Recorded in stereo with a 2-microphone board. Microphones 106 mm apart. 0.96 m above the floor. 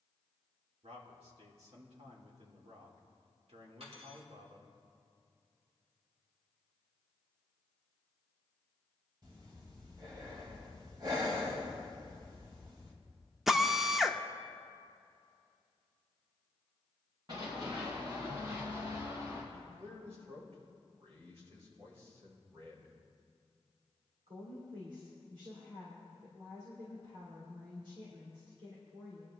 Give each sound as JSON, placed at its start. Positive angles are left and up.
{"t": 0.8, "sound": "a man speaking", "side_deg": -80, "distance_m": 2.5}
{"t": 3.8, "sound": "cutlery clinking", "side_deg": -70, "distance_m": 2.0}
{"t": 9.2, "sound": "breathing", "side_deg": -40, "distance_m": 3.0}
{"t": 13.5, "sound": "a drill", "side_deg": -5, "distance_m": 0.6}
{"t": 17.3, "sound": "running footsteps", "side_deg": -45, "distance_m": 4.5}
{"t": 19.5, "sound": "a man speaking", "side_deg": -75, "distance_m": 5.0}
{"t": 24.3, "sound": "a woman speaking", "side_deg": -60, "distance_m": 3.0}